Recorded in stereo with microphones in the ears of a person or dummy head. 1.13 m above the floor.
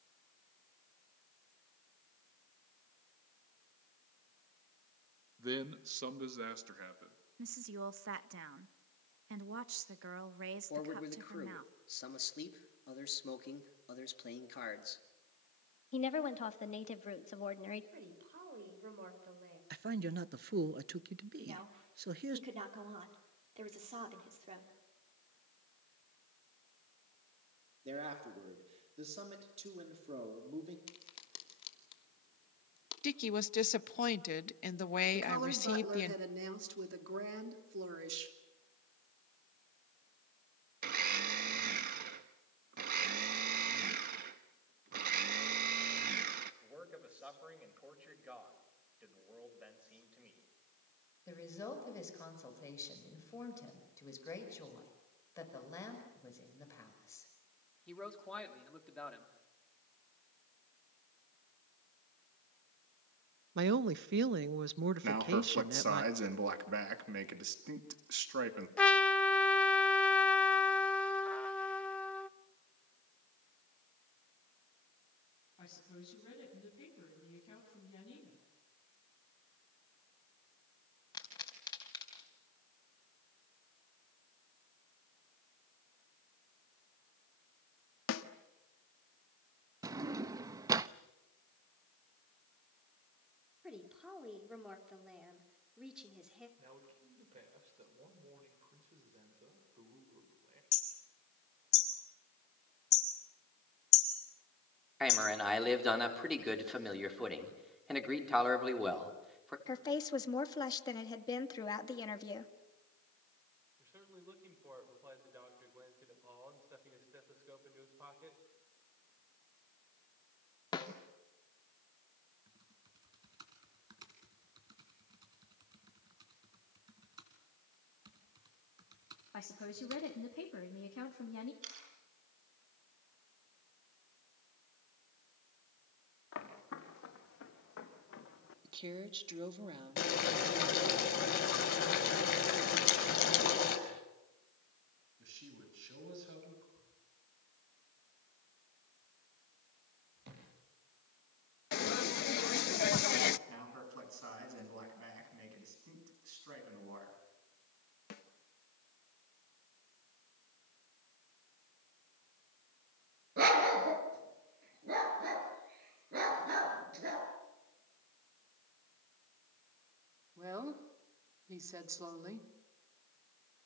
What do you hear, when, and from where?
5.4 s a man speaking: 15° right (ahead or behind), 1.1 m; by 7.2 s 75° right (ahead or behind), 2.5 m
7.4 s a woman speaking: 65° right (ahead or behind), 1.2 m
10.7 s a man speaking: 55° left (ahead or behind), 2 m
15.9 s a woman speaking: 40° left (ahead or behind), 1.5 m
17.9 s a woman speaking: 50° right (ahead or behind), 4.5 m
19.7 s a man speaking: 50° right (ahead or behind), 0.7 m
21.4 s a woman speaking: 40° right (ahead or behind), 3.5 m
27.9 s a man speaking: 40° right (ahead or behind), 3 m
30.9 s a crack: 30° left (ahead or behind), 3 m
33.0 s a woman speaking: 45° left (ahead or behind), 1.0 m
35.1 s a woman speaking: 70° right (ahead or behind), 3 m
40.8 s a blender: 50° right (ahead or behind), 1.0 m
46.6 s a man speaking: 5° right (ahead or behind), 5.5 m
51.3 s a woman speaking: 15° left (ahead or behind), 5 m
57.9 s a man speaking: 5° left (ahead or behind), 3 m
63.5 s a woman speaking: 65° right (ahead or behind), 0.7 m
65.0 s a man speaking: 65° right (ahead or behind), 2 m
68.8 s a trumpet: 5° left (ahead or behind), 0.7 m
75.6 s a woman speaking: 30° left (ahead or behind), 8.5 m
81.1 s a pop: 20° left (ahead or behind), 4 m
88.1 s a snare drum: 85° left, 1.7 m
89.8 s a drawer: 20° right (ahead or behind), 0.6 m
93.6 s a woman speaking: 5° right (ahead or behind), 2.5 m
96.6 s a man speaking: 40° right (ahead or behind), 5 m
100.7 s hammering: 40° left (ahead or behind), 7 m
105.0 s a man speaking: 5° right (ahead or behind), 3.5 m
109.7 s a woman speaking: 20° left (ahead or behind), 2 m
113.8 s a man speaking: 15° right (ahead or behind), 5.5 m
120.7 s a snare drum: 25° left (ahead or behind), 2.5 m
122.5 s typing on a keyboard: 25° right (ahead or behind), 2.5 m
129.3 s a woman speaking: 80° left, 2.5 m
131.6 s a camera shutter: 45° right (ahead or behind), 7 m
136.3 s footsteps: 80° left, 5.5 m; by 138.5 s 70° left (ahead or behind), 4.5 m
138.6 s a woman speaking: 30° right (ahead or behind), 2.0 m
140.0 s boiling: 50° left (ahead or behind), 6 m
142.8 s a crack: 80° left, 3.5 m
145.2 s a man speaking: 75° right (ahead or behind), 7.5 m
146.8 s a thud: 60° right (ahead or behind), 9.5 m
151.7 s frying: 55° left (ahead or behind), 0.9 m
153.5 s a man speaking: 80° right, 10 m
158.1 s a snare drum: 50° left (ahead or behind), 1.8 m
163.4 s a dog barking: 55° right (ahead or behind), 5 m
170.4 s a woman speaking: 20° right (ahead or behind), 2.5 m